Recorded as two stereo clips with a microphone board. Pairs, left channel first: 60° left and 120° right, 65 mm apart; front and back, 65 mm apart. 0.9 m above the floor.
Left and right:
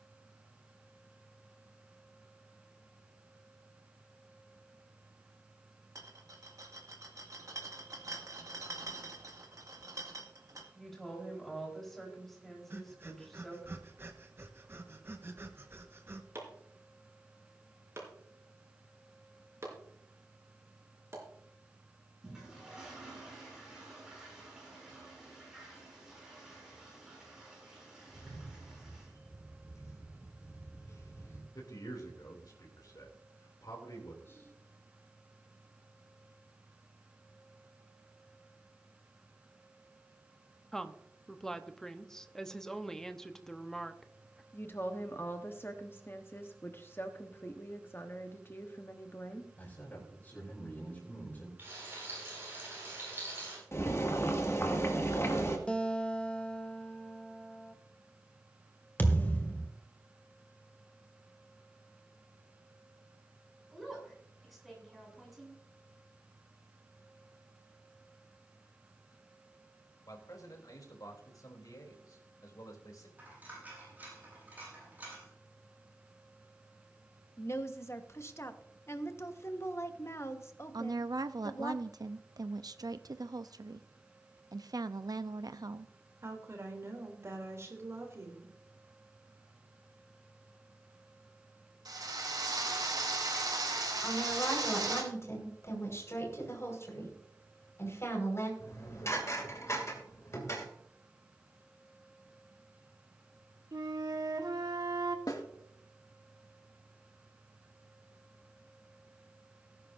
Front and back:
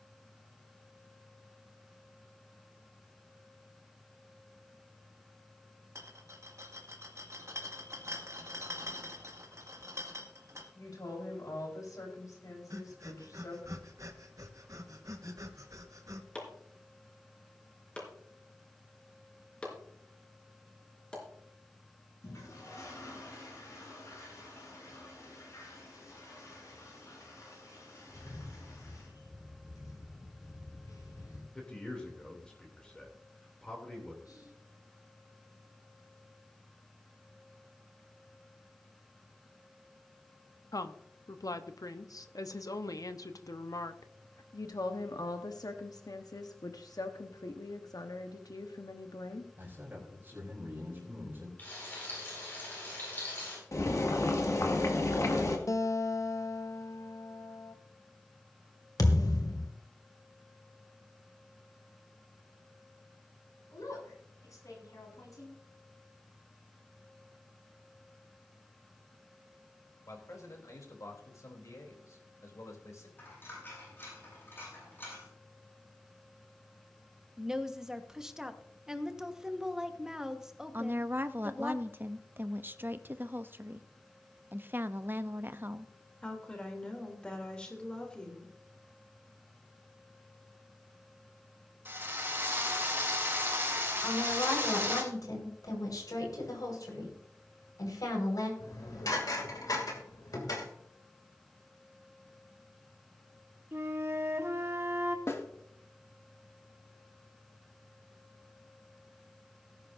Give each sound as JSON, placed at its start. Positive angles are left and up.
{"t": 6.0, "sound": "a rattle", "azimuth_deg": -145, "distance_m": 2.0}
{"t": 10.8, "sound": "a woman speaking", "azimuth_deg": -25, "distance_m": 4.5}
{"t": 12.7, "sound": "breathing", "azimuth_deg": -165, "distance_m": 1.3}
{"t": 16.4, "sound": "chopping", "azimuth_deg": -75, "distance_m": 4.0}
{"t": 22.2, "sound": "a toilet flushing", "azimuth_deg": -40, "distance_m": 7.5}
{"t": 28.1, "sound": "a camera shutter", "azimuth_deg": 20, "distance_m": 4.0}
{"t": 31.6, "sound": "a man speaking", "azimuth_deg": 75, "distance_m": 3.0}
{"t": 34.2, "sound": "whispering", "azimuth_deg": 5, "distance_m": 6.5}
{"t": 40.7, "sound": "a woman speaking", "azimuth_deg": -20, "distance_m": 0.9}
{"t": 44.5, "sound": "a woman speaking", "azimuth_deg": 5, "distance_m": 1.2}
{"t": 49.6, "sound": "a man speaking", "azimuth_deg": 125, "distance_m": 3.5}
{"t": 51.6, "sound": "frying", "azimuth_deg": -60, "distance_m": 8.0}
{"t": 53.7, "sound": "boiling", "azimuth_deg": 20, "distance_m": 2.0}
{"t": 55.7, "sound": "a guitar", "azimuth_deg": -10, "distance_m": 0.8}
{"t": 59.0, "sound": "a thud", "azimuth_deg": 0, "distance_m": 1.9}
{"t": 63.7, "sound": "a woman speaking", "azimuth_deg": -30, "distance_m": 7.5}
{"t": 70.1, "sound": "a man speaking", "azimuth_deg": 35, "distance_m": 3.5}
{"t": 73.2, "sound": "a dropped coin", "azimuth_deg": -55, "distance_m": 7.0}
{"t": 77.4, "sound": "a woman speaking", "azimuth_deg": 100, "distance_m": 1.3}
{"t": 80.7, "sound": "a woman speaking", "azimuth_deg": -125, "distance_m": 0.8}
{"t": 86.2, "sound": "a woman speaking", "azimuth_deg": -75, "distance_m": 3.0}
{"t": 91.8, "sound": "a drill", "azimuth_deg": -125, "distance_m": 3.5}
{"t": 94.0, "sound": "a woman speaking", "azimuth_deg": 15, "distance_m": 5.0}
{"t": 98.6, "sound": "dishes clattering", "azimuth_deg": 20, "distance_m": 2.5}
{"t": 103.7, "sound": "a flute", "azimuth_deg": -130, "distance_m": 1.5}
{"t": 105.3, "sound": "a snare drum", "azimuth_deg": 45, "distance_m": 2.0}